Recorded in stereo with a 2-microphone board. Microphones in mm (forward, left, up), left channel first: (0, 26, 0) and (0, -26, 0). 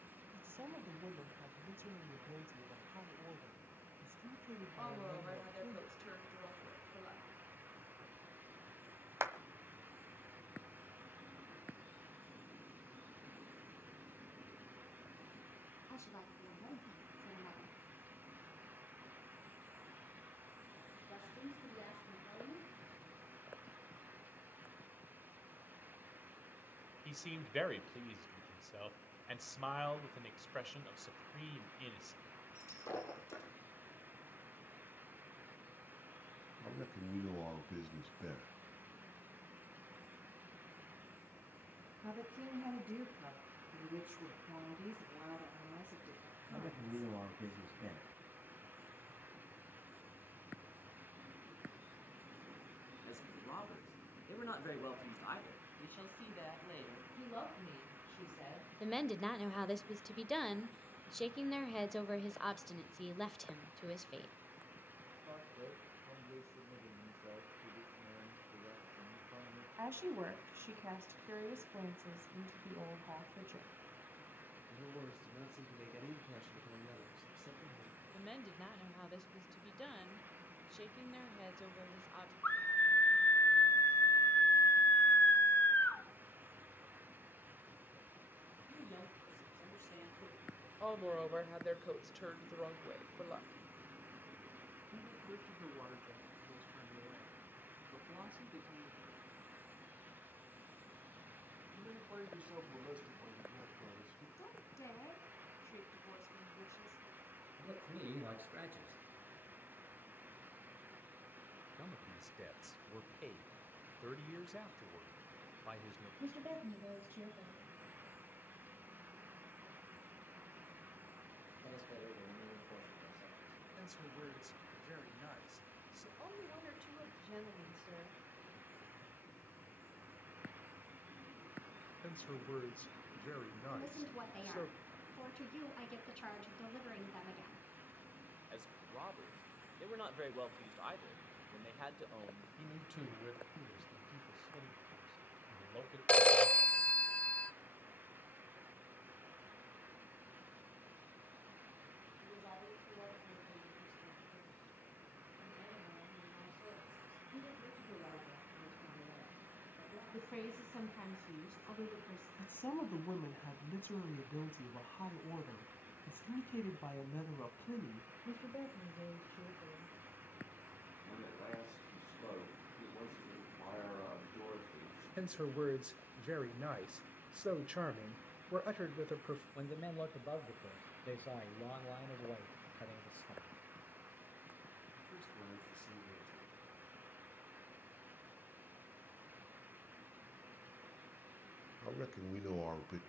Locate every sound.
0.3 s a woman speaking: 45° right (ahead or behind), 1.3 m
4.8 s a woman speaking: 10° left (ahead or behind), 3 m
9.2 s a clap: 55° right (ahead or behind), 1.5 m
15.9 s a woman speaking: 65° left (ahead or behind), 4 m
21.1 s a woman speaking: 70° left (ahead or behind), 6.5 m
27.1 s a man speaking: centre (ahead or behind), 1.5 m
32.5 s breaking glass: 65° left (ahead or behind), 5.5 m
36.6 s a man speaking: centre (ahead or behind), 1.5 m
42.0 s a woman speaking: 30° right (ahead or behind), 3.5 m
46.5 s a man speaking: 30° right (ahead or behind), 2.5 m
53.0 s a man speaking: 65° left (ahead or behind), 2.5 m
55.8 s a woman speaking: 35° left (ahead or behind), 2.5 m
57.2 s a woman speaking: 35° left (ahead or behind), 10 m
58.7 s a woman speaking: 5° left (ahead or behind), 0.9 m
65.2 s a man speaking: 55° right (ahead or behind), 4 m
69.8 s a woman speaking: 50° right (ahead or behind), 2 m
74.7 s a man speaking: 15° right (ahead or behind), 5 m
78.0 s a woman speaking: 10° left (ahead or behind), 1.1 m
82.4 s a scream: 40° left (ahead or behind), 3 m
88.7 s a man speaking: 45° left (ahead or behind), 10 m
90.8 s a woman speaking: centre (ahead or behind), 1.2 m
94.9 s a woman speaking: 30° right (ahead or behind), 3 m
101.7 s a man speaking: 30° right (ahead or behind), 2.5 m
104.4 s a woman speaking: 65° left (ahead or behind), 2.5 m
107.6 s a man speaking: 40° right (ahead or behind), 4.5 m
111.8 s a man speaking: 5° right (ahead or behind), 1.0 m
116.2 s a woman speaking: 40° right (ahead or behind), 5.5 m
121.6 s a man speaking: 75° left (ahead or behind), 6.5 m
123.8 s a man speaking: 5° right (ahead or behind), 2.0 m
126.2 s a woman speaking: 20° right (ahead or behind), 1.6 m
132.0 s a man speaking: 30° left (ahead or behind), 1.1 m
133.7 s a woman speaking: 20° left (ahead or behind), 3 m
138.5 s a man speaking: 20° right (ahead or behind), 0.9 m
142.6 s a man speaking: 10° right (ahead or behind), 1.9 m
146.1 s a phone ringing: 25° left (ahead or behind), 0.7 m
152.2 s a woman speaking: 25° left (ahead or behind), 7.5 m
157.3 s a woman speaking: 20° left (ahead or behind), 5 m
160.1 s a woman speaking: 20° left (ahead or behind), 2.5 m
162.4 s a woman speaking: 40° left (ahead or behind), 1.9 m
168.2 s a woman speaking: 45° left (ahead or behind), 1.5 m
171.1 s a man speaking: 60° left (ahead or behind), 7.5 m
175.2 s a man speaking: 20° right (ahead or behind), 1.0 m
179.6 s a man speaking: 35° left (ahead or behind), 1.2 m
185.0 s a man speaking: 25° left (ahead or behind), 4 m
191.8 s a man speaking: 10° left (ahead or behind), 1.3 m